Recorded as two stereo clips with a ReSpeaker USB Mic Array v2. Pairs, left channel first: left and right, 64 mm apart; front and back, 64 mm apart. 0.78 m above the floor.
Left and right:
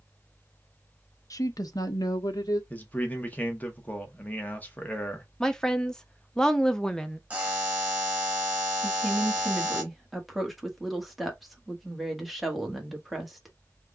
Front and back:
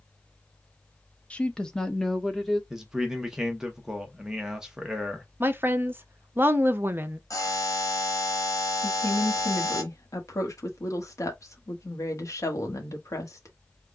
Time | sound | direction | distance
1.3 | a woman speaking | 70° left | 0.8 m
2.7 | a man speaking | 110° left | 1.0 m
5.4 | a woman speaking | 165° left | 0.6 m
7.3 | a buzzer | 20° right | 1.3 m
8.8 | a woman speaking | straight ahead | 1.4 m